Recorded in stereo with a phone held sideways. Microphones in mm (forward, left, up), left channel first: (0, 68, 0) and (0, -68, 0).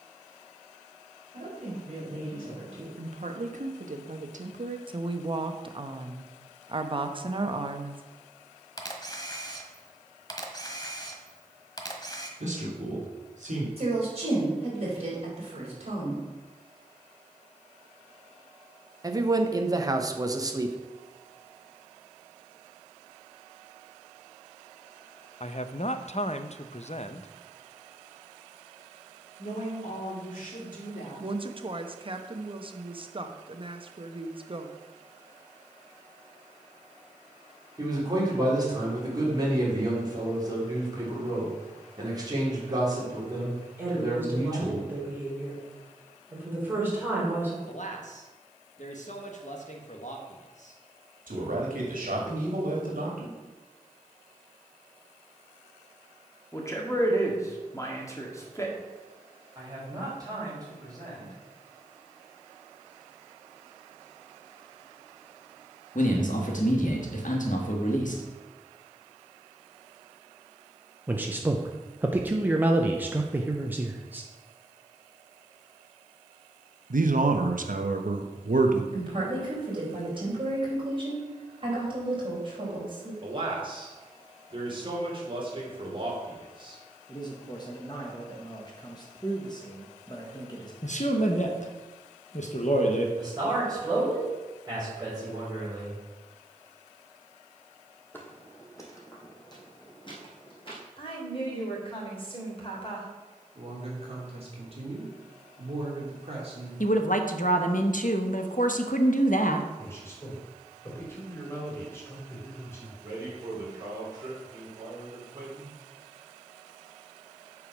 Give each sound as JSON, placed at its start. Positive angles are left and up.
{"t": 1.3, "sound": "a woman speaking", "side_deg": -45, "distance_m": 4.0}
{"t": 3.0, "sound": "a woman speaking", "side_deg": -65, "distance_m": 1.2}
{"t": 4.9, "sound": "a woman speaking", "side_deg": -35, "distance_m": 0.8}
{"t": 8.8, "sound": "a camera shutter", "side_deg": 30, "distance_m": 1.2}
{"t": 12.4, "sound": "a man speaking", "side_deg": -60, "distance_m": 4.0}
{"t": 13.8, "sound": "a woman speaking", "side_deg": -45, "distance_m": 4.0}
{"t": 19.0, "sound": "a man speaking", "side_deg": -25, "distance_m": 0.9}
{"t": 25.4, "sound": "a man speaking", "side_deg": 50, "distance_m": 0.6}
{"t": 29.4, "sound": "a woman speaking", "side_deg": 75, "distance_m": 2.5}
{"t": 31.2, "sound": "a woman speaking", "side_deg": -40, "distance_m": 0.9}
{"t": 37.8, "sound": "a man speaking", "side_deg": -30, "distance_m": 3.5}
{"t": 43.8, "sound": "a woman speaking", "side_deg": -15, "distance_m": 4.5}
{"t": 47.7, "sound": "a man speaking", "side_deg": 60, "distance_m": 1.5}
{"t": 51.3, "sound": "a man speaking", "side_deg": -80, "distance_m": 2.0}
{"t": 56.5, "sound": "a man speaking", "side_deg": 20, "distance_m": 1.9}
{"t": 59.5, "sound": "a man speaking", "side_deg": -25, "distance_m": 4.5}
{"t": 66.0, "sound": "a man speaking", "side_deg": 65, "distance_m": 1.4}
{"t": 71.1, "sound": "a man speaking", "side_deg": -15, "distance_m": 0.7}
{"t": 76.9, "sound": "a man speaking", "side_deg": -75, "distance_m": 0.9}
{"t": 78.9, "sound": "a woman speaking", "side_deg": -40, "distance_m": 4.0}
{"t": 83.2, "sound": "a man speaking", "side_deg": -40, "distance_m": 3.0}
{"t": 87.1, "sound": "a man speaking", "side_deg": 30, "distance_m": 1.2}
{"t": 90.8, "sound": "a man speaking", "side_deg": 60, "distance_m": 1.0}
{"t": 93.2, "sound": "a man speaking", "side_deg": -25, "distance_m": 4.5}
{"t": 98.1, "sound": "footsteps", "side_deg": 15, "distance_m": 1.7}
{"t": 101.0, "sound": "a woman speaking", "side_deg": 40, "distance_m": 3.0}
{"t": 103.5, "sound": "a man speaking", "side_deg": -45, "distance_m": 3.0}
{"t": 106.8, "sound": "a woman speaking", "side_deg": 70, "distance_m": 1.0}
{"t": 109.8, "sound": "a man speaking", "side_deg": 20, "distance_m": 3.0}
{"t": 113.0, "sound": "a man speaking", "side_deg": -25, "distance_m": 4.5}